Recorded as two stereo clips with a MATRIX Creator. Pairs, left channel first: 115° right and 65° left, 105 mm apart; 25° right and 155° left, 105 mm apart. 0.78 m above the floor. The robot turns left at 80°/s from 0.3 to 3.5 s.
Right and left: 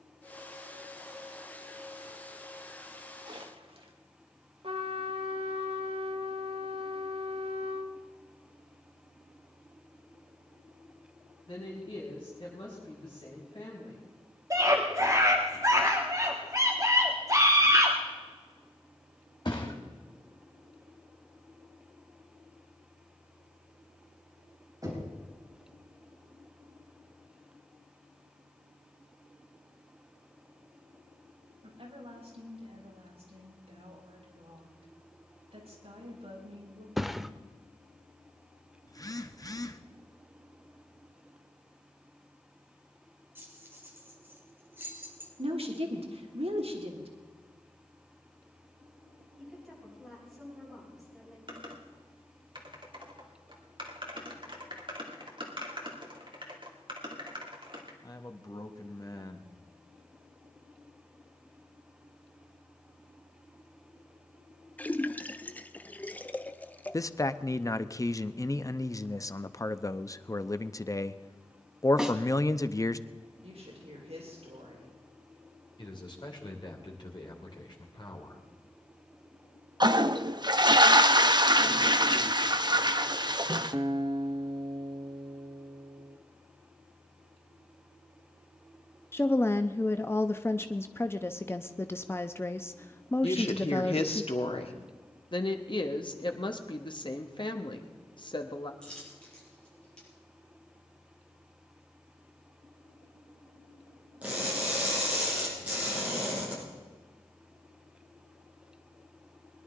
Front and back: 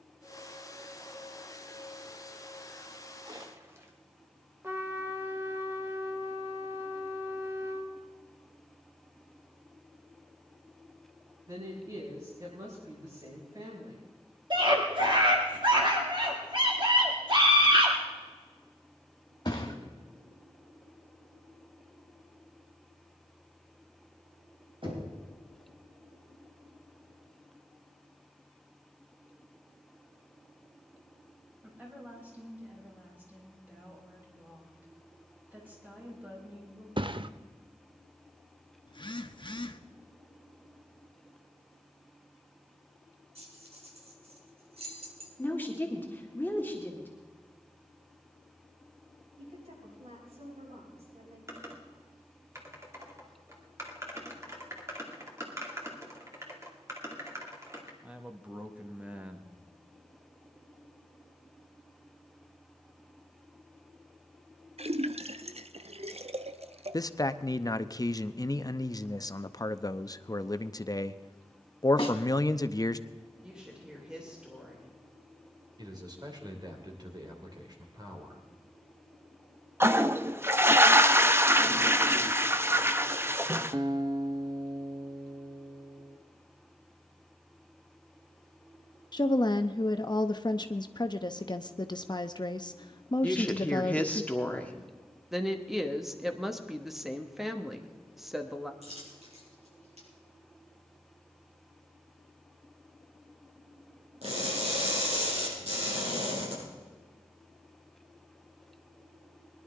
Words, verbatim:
Then it is, it must be the same family. From everlasting to everlasting, thou art God, that sky above me will be. No, she didn't. Really, she didn't. He picked up a flat silver box that lay there. I am a broken man. This fact need not occasion any uneasiness on the part of those who are living today, or for millions of years. You should hear his story. It is especially adapted to the application of power. Chauvelin, who had all the Frenchman's prejudice against the despised race, motioned to the fellow. You should hear his story. Then it is, it must be the same family, said the last.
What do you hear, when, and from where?
3.3 s a splash: 110° left, 1.7 m; by 3.9 s 90° left, 1.7 m
4.6 s a trumpet: 90° left, 1.6 m
11.5 s a woman speaking: 160° right, 5 m
14.5 s a scream: 120° left, 1.5 m
19.4 s a thud: 70° right, 1.9 m
24.8 s knocking: 125° left, 4.5 m
31.6 s a woman speaking: 85° left, 4.5 m
37.0 s a thud: 155° left, 0.6 m
38.9 s a phone buzzing: 60° right, 0.7 m
43.4 s keys jangling: 135° left, 3 m
45.4 s a woman speaking: 50° left, 1.5 m
49.4 s a woman speaking: 155° left, 7 m
51.5 s typing on a keyboard: 95° left, 2.5 m
58.0 s a man speaking: 135° right, 1.3 m
64.8 s a splash: 170° left, 0.5 m
66.9 s a man speaking: 65° right, 0.6 m
72.0 s a snare drum: 15° right, 1.8 m
73.4 s a woman speaking: 75° left, 3 m
75.8 s a man speaking: 155° right, 3 m
79.8 s a toilet flushing: 95° left, 0.6 m
83.7 s a guitar: 105° left, 0.7 m
89.1 s a woman speaking: 50° right, 0.6 m
93.2 s a woman speaking: 100° right, 1.6 m
95.3 s a woman speaking: 115° right, 1.2 m
98.8 s a dropped coin: 165° left, 5.5 m
104.2 s crushing: 145° left, 6.5 m